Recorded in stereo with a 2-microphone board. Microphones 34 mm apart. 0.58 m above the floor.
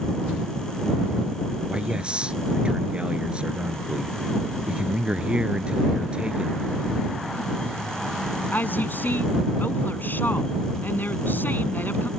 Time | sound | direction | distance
1.7 | a man speaking | 30° right (ahead or behind) | ?
8.5 | a woman speaking | 65° left (ahead or behind) | ?